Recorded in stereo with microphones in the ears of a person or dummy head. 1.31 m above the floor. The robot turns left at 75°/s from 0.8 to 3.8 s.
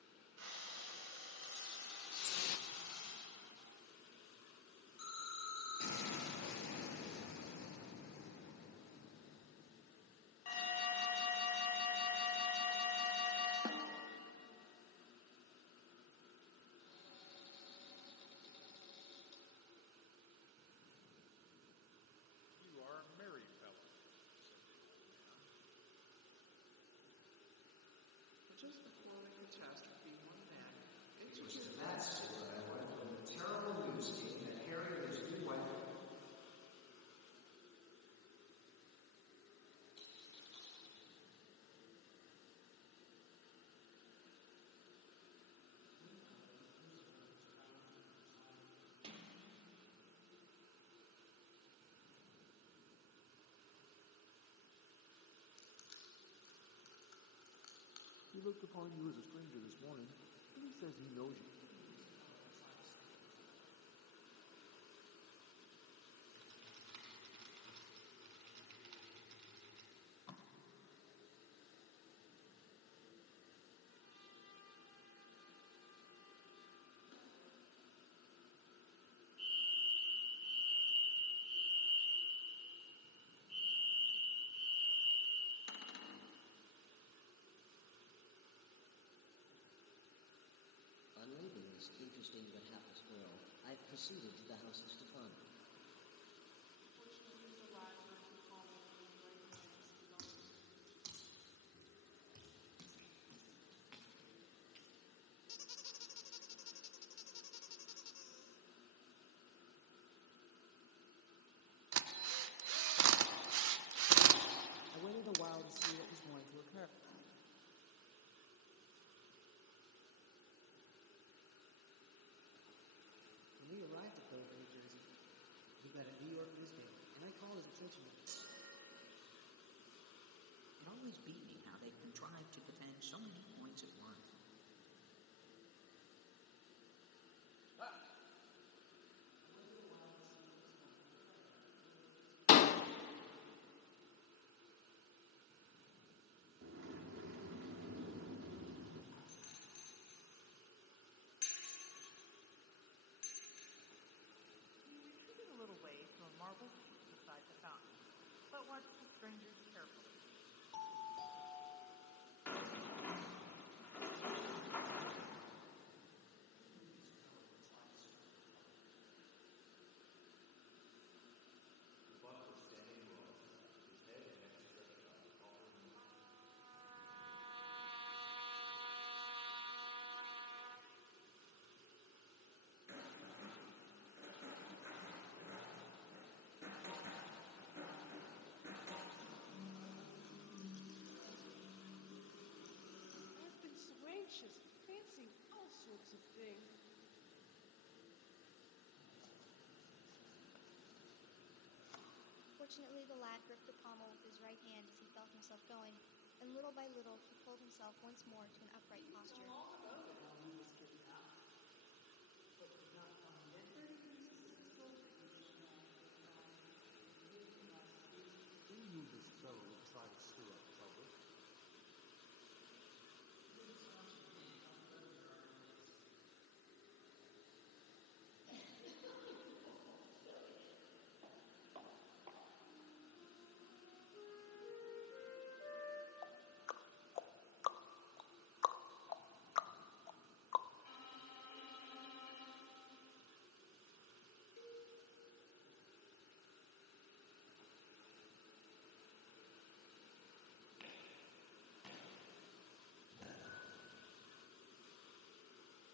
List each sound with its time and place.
0.4 s breathing: 75° right, 9 m; by 3.1 s 110° left, 9 m
2.1 s dripping: 75° left, 1.0 m; by 2.7 s 35° left, 1.0 m
5.0 s an explosion: 70° left (ahead or behind), 3.5 m
10.4 s an alarm: 50° left (ahead or behind), 9.5 m
13.7 s a snare drum: 15° right (ahead or behind), 1.0 m
16.8 s a cupboard door: 40° left (ahead or behind), 5.5 m
22.6 s a man speaking: 60° left (ahead or behind), 1.4 m
28.5 s a woman speaking: 85° right, 2.0 m
31.3 s a man speaking: 65° left (ahead or behind), 10 m
40.0 s a dropped coin: 40° left (ahead or behind), 6 m
45.9 s a man speaking: 75° left (ahead or behind), 8.5 m
49.0 s a sliding door: 35° right (ahead or behind), 2.5 m
55.6 s crushing: 65° left (ahead or behind), 3.5 m
58.3 s a man speaking: 75° left (ahead or behind), 0.8 m
61.5 s a man speaking: 50° left (ahead or behind), 9.5 m
66.3 s typing on a keyboard: 55° right (ahead or behind), 2 m
70.0 s tape being pulled: 30° left (ahead or behind), 2.5 m
73.9 s a trumpet: 55° right (ahead or behind), 2.5 m
77.1 s a snare drum: 65° left (ahead or behind), 5.5 m
79.4 s a fire alarm: 5° left (ahead or behind), 8 m
85.7 s a cupboard door: 65° left (ahead or behind), 1.4 m
91.2 s a man speaking: 50° left (ahead or behind), 1.4 m
97.0 s a woman speaking: centre (ahead or behind), 3 m
99.5 s footsteps: 65° right (ahead or behind), 3.5 m; by 104.8 s centre (ahead or behind), 5 m
105.5 s a squeak: 60° left (ahead or behind), 1.3 m
111.9 s a drill: 80° right, 0.9 m
114.9 s a woman speaking: 75° left (ahead or behind), 0.7 m
117.0 s a microwave: 40° left (ahead or behind), 3 m
123.6 s a man speaking: 80° right, 0.8 m
128.3 s a chime: 60° right (ahead or behind), 2 m
130.8 s a man speaking: 80° right, 1.3 m
137.8 s a shout: 10° left (ahead or behind), 1.2 m
139.4 s a woman speaking: 80° left, 9 m
142.5 s a door slam: 45° left (ahead or behind), 0.7 m
146.6 s a sliding door: 65° right (ahead or behind), 1.4 m
149.1 s a doorbell: 70° left (ahead or behind), 7 m
154.8 s a woman speaking: 5° right (ahead or behind), 1.1 m
160.7 s a doorbell: 20° left (ahead or behind), 6.5 m
162.4 s a rattle: 15° left (ahead or behind), 2.5 m
166.5 s a man speaking: 60° left (ahead or behind), 10 m
172.1 s a man speaking: 10° left (ahead or behind), 4 m
175.9 s a trumpet: 25° right (ahead or behind), 0.7 m
182.9 s a rattle: 10° right (ahead or behind), 4 m
189.2 s a guitar: 75° left (ahead or behind), 9.5 m
193.4 s a woman speaking: 40° left (ahead or behind), 1.6 m
199.0 s a bird: 70° left (ahead or behind), 2.5 m
202.6 s a woman speaking: 45° left (ahead or behind), 0.6 m
208.9 s a woman speaking: 40° left (ahead or behind), 4.5 m
213.7 s a woman speaking: 10° right (ahead or behind), 4 m
218.7 s a man speaking: 20° right (ahead or behind), 0.9 m
223.5 s a man speaking: 65° left (ahead or behind), 9.5 m
228.5 s a giggle: 65° left (ahead or behind), 9 m
231.2 s footsteps: 35° right (ahead or behind), 3.5 m; by 232.4 s 30° right (ahead or behind), 4.5 m
232.6 s a flute: 45° left (ahead or behind), 8 m
236.2 s ticking: 40° left (ahead or behind), 0.5 m
240.8 s a violin: 55° left (ahead or behind), 6.5 m
244.6 s a cowbell: 80° left, 4 m
250.8 s a clap: 5° left (ahead or behind), 8.5 m
253.4 s a piano: 60° left (ahead or behind), 8 m